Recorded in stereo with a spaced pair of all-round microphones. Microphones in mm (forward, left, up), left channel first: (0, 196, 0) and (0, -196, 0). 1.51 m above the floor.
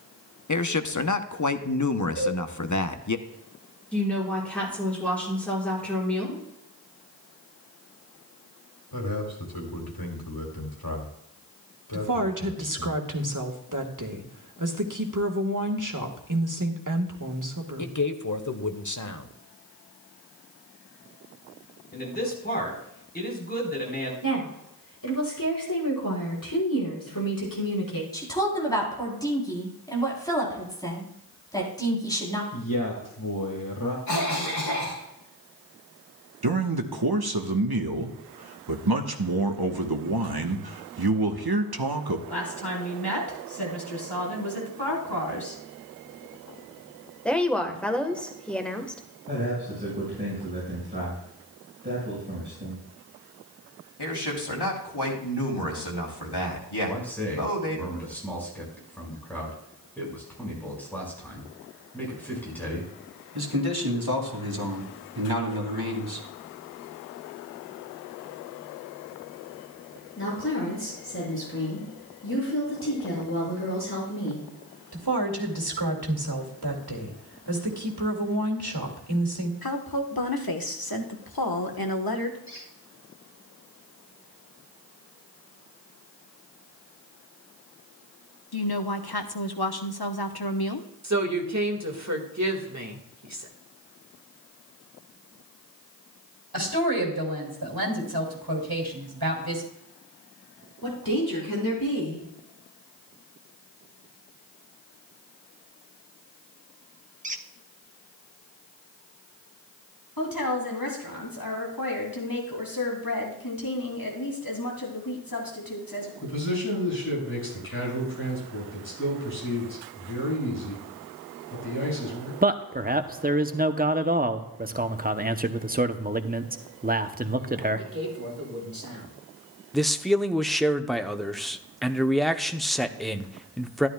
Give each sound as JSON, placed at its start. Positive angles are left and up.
{"t": 0.5, "sound": "a man speaking", "side_deg": 50, "distance_m": 0.8}
{"t": 2.2, "sound": "a cowbell", "side_deg": 40, "distance_m": 4.0}
{"t": 3.9, "sound": "a woman speaking", "side_deg": 5, "distance_m": 5.5}
{"t": 8.9, "sound": "a man speaking", "side_deg": 65, "distance_m": 2.5}
{"t": 11.9, "sound": "a woman speaking", "side_deg": -50, "distance_m": 1.6}
{"t": 17.8, "sound": "a man speaking", "side_deg": 50, "distance_m": 1.0}
{"t": 21.9, "sound": "a man speaking", "side_deg": 25, "distance_m": 4.5}
{"t": 24.2, "sound": "a woman speaking", "side_deg": 55, "distance_m": 5.0}
{"t": 28.1, "sound": "a woman speaking", "side_deg": 10, "distance_m": 3.5}
{"t": 32.5, "sound": "a man speaking", "side_deg": 55, "distance_m": 1.7}
{"t": 34.1, "sound": "a cough", "side_deg": 80, "distance_m": 3.0}
{"t": 36.4, "sound": "a man speaking", "side_deg": -65, "distance_m": 1.1}
{"t": 42.3, "sound": "a woman speaking", "side_deg": 85, "distance_m": 4.0}
{"t": 47.2, "sound": "a woman speaking", "side_deg": 5, "distance_m": 1.3}
{"t": 49.3, "sound": "a man speaking", "side_deg": -25, "distance_m": 6.0}
{"t": 54.0, "sound": "a man speaking", "side_deg": 85, "distance_m": 3.0}
{"t": 56.8, "sound": "a man speaking", "side_deg": 5, "distance_m": 5.5}
{"t": 63.4, "sound": "a man speaking", "side_deg": -65, "distance_m": 2.5}
{"t": 70.2, "sound": "a woman speaking", "side_deg": 35, "distance_m": 6.5}
{"t": 74.9, "sound": "a woman speaking", "side_deg": -80, "distance_m": 2.5}
{"t": 79.6, "sound": "a woman speaking", "side_deg": 65, "distance_m": 1.3}
{"t": 82.5, "sound": "a squeak", "side_deg": 45, "distance_m": 7.0}
{"t": 88.5, "sound": "a woman speaking", "side_deg": 70, "distance_m": 1.0}
{"t": 91.0, "sound": "a woman speaking", "side_deg": -45, "distance_m": 1.8}
{"t": 96.5, "sound": "a woman speaking", "side_deg": -65, "distance_m": 3.0}
{"t": 100.8, "sound": "a woman speaking", "side_deg": 50, "distance_m": 6.0}
{"t": 107.2, "sound": "a squeak", "side_deg": -20, "distance_m": 0.7}
{"t": 110.2, "sound": "a woman speaking", "side_deg": 60, "distance_m": 3.0}
{"t": 116.2, "sound": "a man speaking", "side_deg": 35, "distance_m": 6.5}
{"t": 122.4, "sound": "a man speaking", "side_deg": -20, "distance_m": 0.7}
{"t": 127.8, "sound": "a man speaking", "side_deg": -35, "distance_m": 5.5}
{"t": 129.7, "sound": "a man speaking", "side_deg": 0, "distance_m": 0.7}